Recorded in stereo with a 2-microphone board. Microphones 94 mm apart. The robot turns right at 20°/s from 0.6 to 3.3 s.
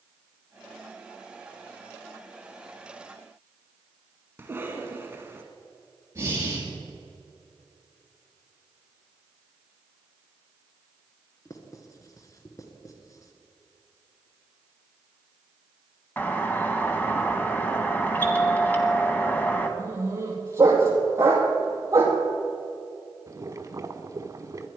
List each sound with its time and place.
4.4 s a cough: 25° right (ahead or behind), 1.5 m
6.2 s breathing: 30° right (ahead or behind), 4.5 m
11.4 s writing: 35° left (ahead or behind), 2.0 m
16.2 s a doorbell: 20° left (ahead or behind), 1.4 m
19.8 s a dog barking: 30° right (ahead or behind), 2.5 m
23.3 s boiling: 35° right (ahead or behind), 1.0 m